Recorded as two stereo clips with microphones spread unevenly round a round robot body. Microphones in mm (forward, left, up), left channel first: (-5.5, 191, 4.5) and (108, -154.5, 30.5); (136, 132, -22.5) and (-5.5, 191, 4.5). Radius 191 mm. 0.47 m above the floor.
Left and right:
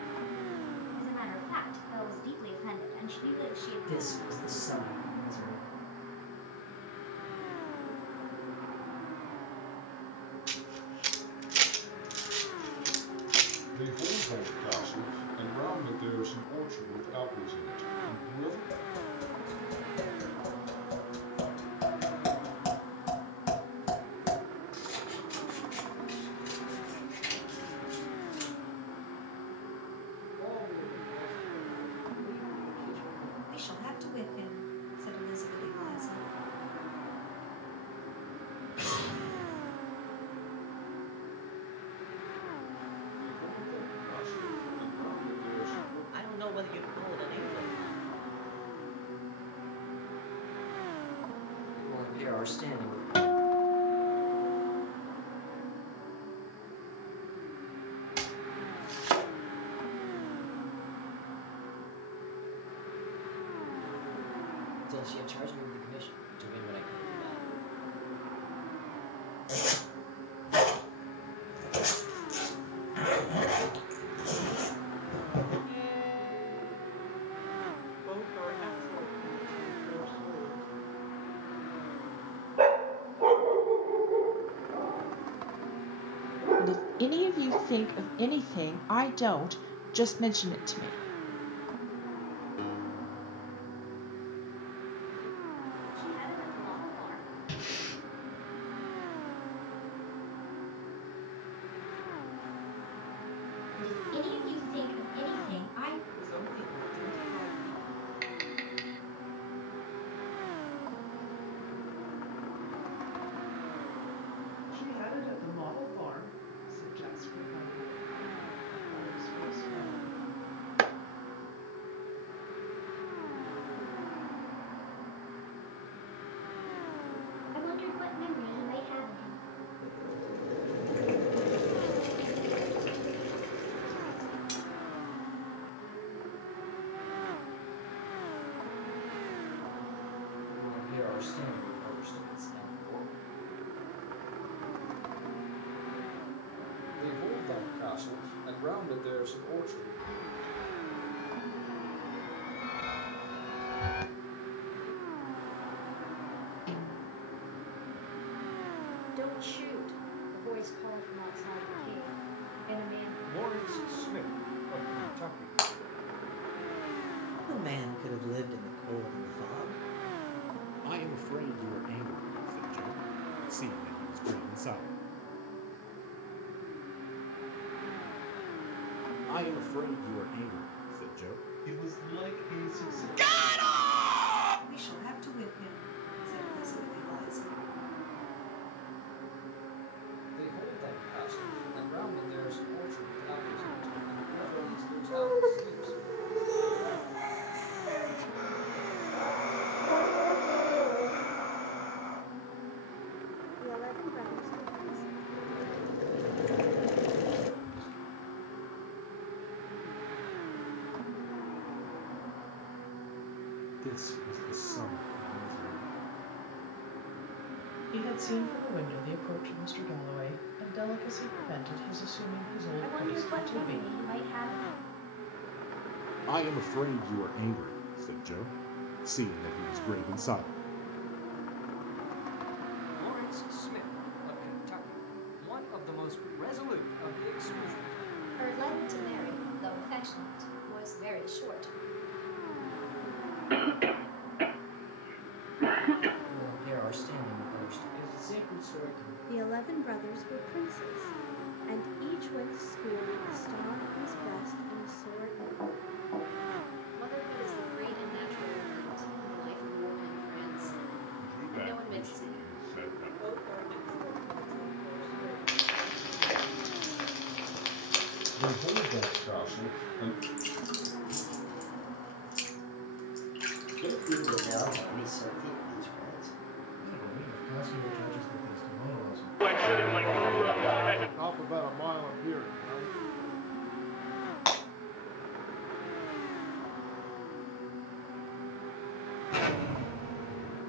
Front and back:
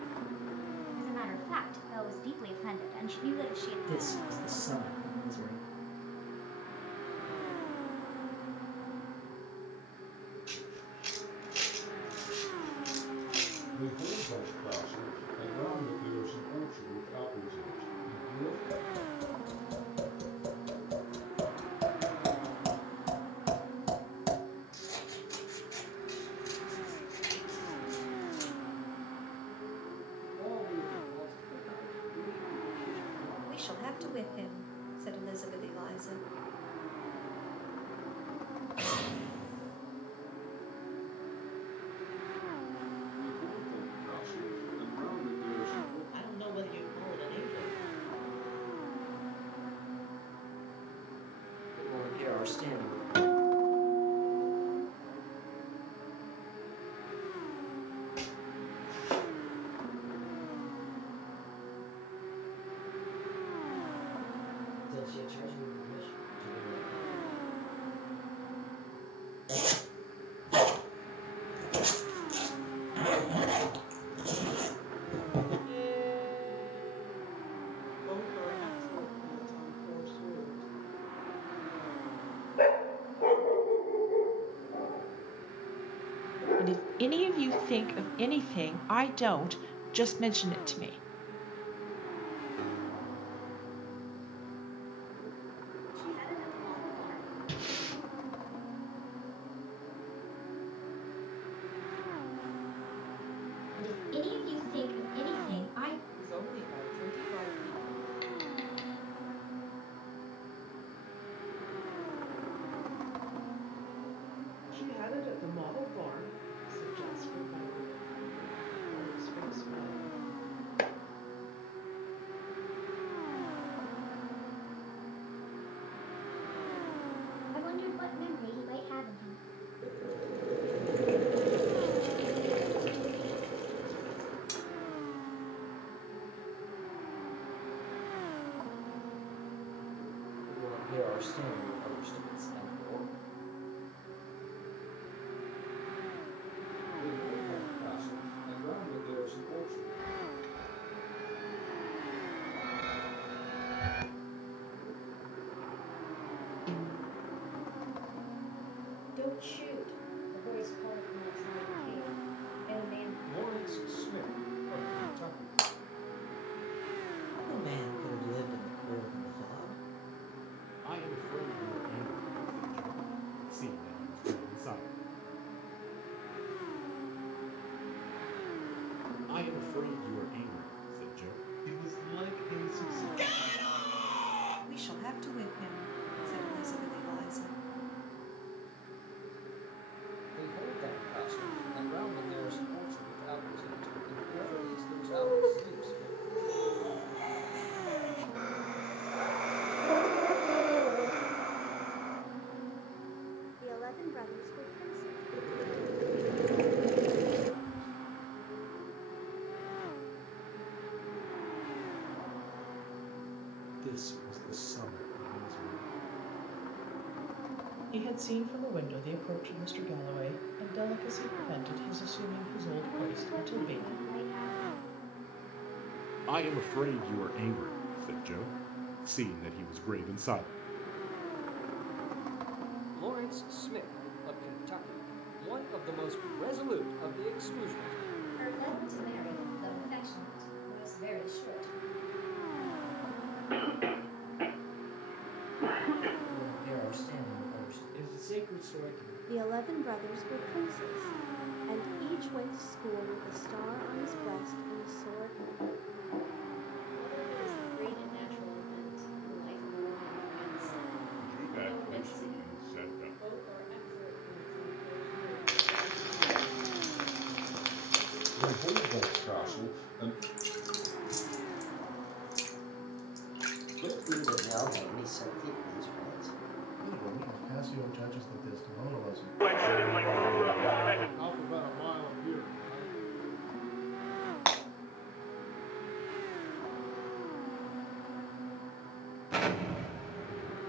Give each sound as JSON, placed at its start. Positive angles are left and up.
{"t": 1.0, "sound": "a woman speaking", "azimuth_deg": 70, "distance_m": 4.5}
{"t": 3.9, "sound": "a man speaking", "azimuth_deg": 100, "distance_m": 3.5}
{"t": 10.5, "sound": "a camera shutter", "azimuth_deg": -130, "distance_m": 1.3}
{"t": 13.7, "sound": "a man speaking", "azimuth_deg": -95, "distance_m": 2.0}
{"t": 18.7, "sound": "tapping", "azimuth_deg": 100, "distance_m": 3.5}
{"t": 24.7, "sound": "scissors", "azimuth_deg": 50, "distance_m": 3.0}
{"t": 30.4, "sound": "a man speaking", "azimuth_deg": 75, "distance_m": 4.5}
{"t": 33.5, "sound": "a woman speaking", "azimuth_deg": 70, "distance_m": 2.5}
{"t": 38.8, "sound": "an explosion", "azimuth_deg": 55, "distance_m": 2.0}
{"t": 43.1, "sound": "a man speaking", "azimuth_deg": 75, "distance_m": 4.5}
{"t": 46.1, "sound": "a man speaking", "azimuth_deg": -10, "distance_m": 2.0}
{"t": 51.8, "sound": "a man speaking", "azimuth_deg": 140, "distance_m": 1.5}
{"t": 53.1, "sound": "a guitar", "azimuth_deg": 180, "distance_m": 1.7}
{"t": 58.2, "sound": "chopping", "azimuth_deg": -90, "distance_m": 1.5}
{"t": 64.9, "sound": "a man speaking", "azimuth_deg": -65, "distance_m": 1.3}
{"t": 69.5, "sound": "a zipper", "azimuth_deg": 105, "distance_m": 2.5}
{"t": 75.7, "sound": "a violin", "azimuth_deg": 155, "distance_m": 1.0}
{"t": 78.0, "sound": "a woman speaking", "azimuth_deg": 25, "distance_m": 2.0}
{"t": 82.6, "sound": "a dog barking", "azimuth_deg": 0, "distance_m": 0.8}
{"t": 86.6, "sound": "a woman speaking", "azimuth_deg": 40, "distance_m": 0.8}
{"t": 92.6, "sound": "a guitar", "azimuth_deg": 165, "distance_m": 1.1}
{"t": 96.0, "sound": "a woman speaking", "azimuth_deg": 130, "distance_m": 4.0}
{"t": 97.5, "sound": "breathing", "azimuth_deg": 100, "distance_m": 2.5}
{"t": 103.8, "sound": "a woman speaking", "azimuth_deg": 90, "distance_m": 4.5}
{"t": 106.1, "sound": "a woman speaking", "azimuth_deg": 70, "distance_m": 2.5}
{"t": 108.2, "sound": "tapping", "azimuth_deg": -10, "distance_m": 0.7}
{"t": 114.7, "sound": "a woman speaking", "azimuth_deg": 110, "distance_m": 1.6}
{"t": 120.8, "sound": "chopping", "azimuth_deg": -15, "distance_m": 0.7}
{"t": 127.5, "sound": "a woman speaking", "azimuth_deg": 40, "distance_m": 3.0}
{"t": 129.8, "sound": "boiling", "azimuth_deg": 105, "distance_m": 1.7}
{"t": 134.5, "sound": "cutlery clinking", "azimuth_deg": 45, "distance_m": 2.5}
{"t": 140.5, "sound": "a man speaking", "azimuth_deg": 95, "distance_m": 1.8}
{"t": 147.0, "sound": "a man speaking", "azimuth_deg": -85, "distance_m": 1.7}
{"t": 150.0, "sound": "a chime", "azimuth_deg": 160, "distance_m": 0.8}
{"t": 156.7, "sound": "a snare drum", "azimuth_deg": 95, "distance_m": 4.0}
{"t": 159.2, "sound": "a woman speaking", "azimuth_deg": -10, "distance_m": 2.5}
{"t": 163.3, "sound": "a man speaking", "azimuth_deg": 25, "distance_m": 2.0}
{"t": 165.6, "sound": "breaking glass", "azimuth_deg": 120, "distance_m": 1.8}
{"t": 167.5, "sound": "a man speaking", "azimuth_deg": 0, "distance_m": 1.1}
{"t": 170.8, "sound": "a man speaking", "azimuth_deg": -105, "distance_m": 0.7}
{"t": 174.2, "sound": "a whoosh", "azimuth_deg": 130, "distance_m": 0.6}
{"t": 179.3, "sound": "a man speaking", "azimuth_deg": -175, "distance_m": 1.1}
{"t": 181.7, "sound": "a man speaking", "azimuth_deg": 90, "distance_m": 4.5}
{"t": 183.2, "sound": "a shout", "azimuth_deg": -45, "distance_m": 1.1}
{"t": 184.7, "sound": "a woman speaking", "azimuth_deg": 65, "distance_m": 3.5}
{"t": 190.3, "sound": "a man speaking", "azimuth_deg": 95, "distance_m": 3.0}
{"t": 195.1, "sound": "laughter", "azimuth_deg": 10, "distance_m": 2.5}
{"t": 198.3, "sound": "breathing", "azimuth_deg": 75, "distance_m": 2.0}
{"t": 203.6, "sound": "a woman speaking", "azimuth_deg": 35, "distance_m": 1.0}
{"t": 205.3, "sound": "boiling", "azimuth_deg": 125, "distance_m": 0.7}
{"t": 207.6, "sound": "whispering", "azimuth_deg": -145, "distance_m": 1.2}
{"t": 213.8, "sound": "a man speaking", "azimuth_deg": 175, "distance_m": 1.0}
{"t": 217.9, "sound": "a woman speaking", "azimuth_deg": 105, "distance_m": 2.5}
{"t": 222.8, "sound": "a woman speaking", "azimuth_deg": -95, "distance_m": 2.0}
{"t": 226.3, "sound": "a man speaking", "azimuth_deg": 60, "distance_m": 0.8}
{"t": 232.9, "sound": "a man speaking", "azimuth_deg": 100, "distance_m": 1.2}
{"t": 238.4, "sound": "a woman speaking", "azimuth_deg": -20, "distance_m": 2.0}
{"t": 243.5, "sound": "a cough", "azimuth_deg": -115, "distance_m": 0.8}
{"t": 246.2, "sound": "a man speaking", "azimuth_deg": -15, "distance_m": 2.5}
{"t": 247.9, "sound": "a man speaking", "azimuth_deg": 155, "distance_m": 1.4}
{"t": 249.3, "sound": "a woman speaking", "azimuth_deg": 100, "distance_m": 0.9}
{"t": 255.4, "sound": "knocking", "azimuth_deg": 25, "distance_m": 2.5}
{"t": 257.0, "sound": "a woman speaking", "azimuth_deg": -25, "distance_m": 1.3}
{"t": 261.2, "sound": "a man speaking", "azimuth_deg": 135, "distance_m": 2.5}
{"t": 263.2, "sound": "a woman speaking", "azimuth_deg": -140, "distance_m": 1.5}
{"t": 265.5, "sound": "frying", "azimuth_deg": 80, "distance_m": 2.0}
{"t": 268.4, "sound": "a man speaking", "azimuth_deg": 40, "distance_m": 2.5}
{"t": 270.2, "sound": "dripping", "azimuth_deg": 40, "distance_m": 1.8}
{"t": 273.8, "sound": "a man speaking", "azimuth_deg": 40, "distance_m": 3.0}
{"t": 276.8, "sound": "a man speaking", "azimuth_deg": 90, "distance_m": 4.5}
{"t": 279.4, "sound": "a clap", "azimuth_deg": 30, "distance_m": 0.6}
{"t": 281.2, "sound": "a man speaking", "azimuth_deg": -155, "distance_m": 0.8}
{"t": 284.5, "sound": "breaking glass", "azimuth_deg": 60, "distance_m": 4.0}
{"t": 289.3, "sound": "an explosion", "azimuth_deg": 65, "distance_m": 3.0}